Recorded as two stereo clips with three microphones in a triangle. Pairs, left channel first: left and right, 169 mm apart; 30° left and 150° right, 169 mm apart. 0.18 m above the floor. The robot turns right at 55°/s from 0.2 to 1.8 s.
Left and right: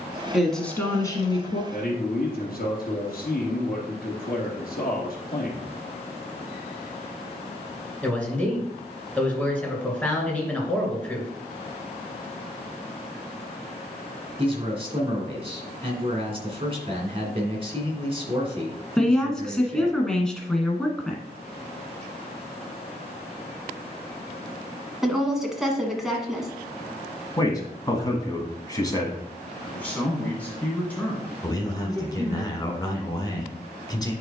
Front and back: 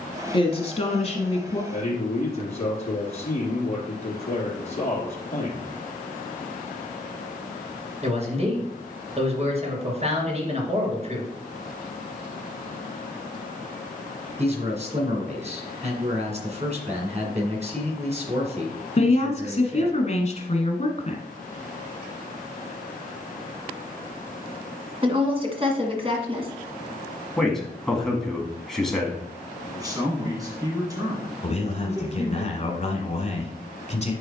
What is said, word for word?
It's astonishingly quiet. That he believed himself to have seen what he declared he saw was plain. There was indeed. Those words have a profound and even a horrible truth. These were of slimmer waves, and whereas the first men had been exceedingly swarthy. But he asks if you have arranged for your workmen. An almost excessive exactness. Wait, I'll help you, she said. For some weeks he returned. We'll have to get that out right away. Continue.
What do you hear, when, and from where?
0.3 s a woman speaking: 5° right, 1.5 m; by 1.6 s 65° left, 1.5 m
1.7 s a man speaking: 70° left, 3 m; by 5.7 s 75° left, 3 m
8.0 s a man speaking: 170° left, 2.5 m
14.4 s a man speaking: 130° right, 2.5 m
19.0 s a woman speaking: 5° left, 1.5 m
25.0 s a woman speaking: 175° right, 1.5 m
27.4 s a man speaking: 115° left, 1.7 m
29.7 s a man speaking: 165° left, 1.7 m
31.4 s a man speaking: 35° left, 1.6 m